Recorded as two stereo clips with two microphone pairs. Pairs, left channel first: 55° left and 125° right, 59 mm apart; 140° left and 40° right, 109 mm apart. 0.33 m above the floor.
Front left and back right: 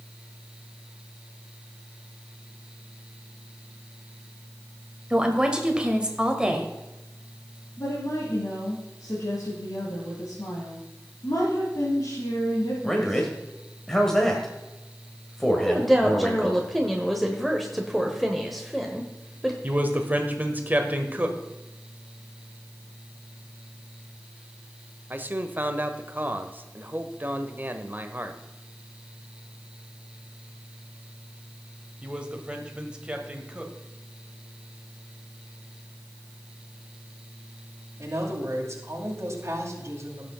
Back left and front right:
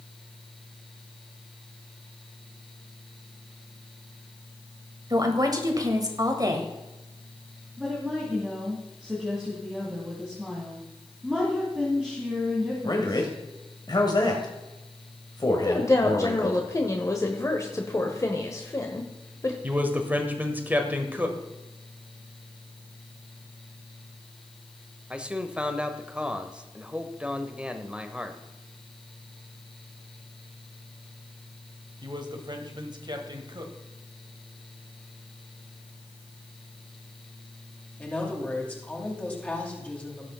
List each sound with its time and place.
5.1 s a woman speaking: 60° right, 1.7 m
7.8 s a woman speaking: 45° left, 2 m
12.8 s a man speaking: 135° left, 1.6 m
15.6 s a woman speaking: 145° left, 1.2 m
19.6 s a man speaking: 95° right, 1.4 m
25.1 s a man speaking: 105° right, 1.0 m
32.0 s a man speaking: 55° right, 1.5 m
38.0 s a woman speaking: 145° right, 2.5 m